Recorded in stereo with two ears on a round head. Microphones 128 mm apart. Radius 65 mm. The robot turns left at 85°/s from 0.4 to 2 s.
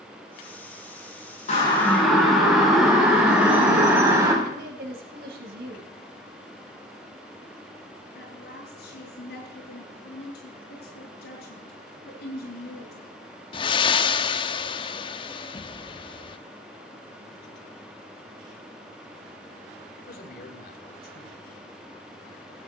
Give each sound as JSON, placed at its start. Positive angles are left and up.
{"t": 1.5, "sound": "a siren", "side_deg": 50, "distance_m": 7.0}
{"t": 4.5, "sound": "a woman speaking", "side_deg": -70, "distance_m": 3.5}
{"t": 8.2, "sound": "a woman speaking", "side_deg": 70, "distance_m": 7.0}
{"t": 13.5, "sound": "breathing", "side_deg": 35, "distance_m": 0.8}
{"t": 20.0, "sound": "a man speaking", "side_deg": 65, "distance_m": 2.5}